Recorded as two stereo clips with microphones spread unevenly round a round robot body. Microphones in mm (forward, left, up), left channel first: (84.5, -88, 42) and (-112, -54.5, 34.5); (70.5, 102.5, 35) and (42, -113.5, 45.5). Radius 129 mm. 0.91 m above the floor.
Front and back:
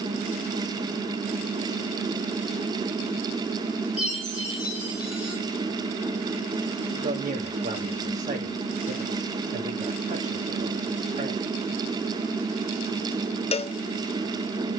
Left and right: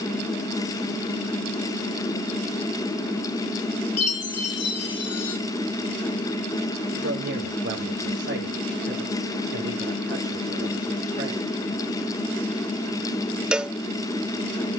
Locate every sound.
4.0 s a chime: 85° left, 5.5 m
7.0 s a man speaking: 140° right, 1.9 m
13.5 s a cowbell: 10° right, 0.9 m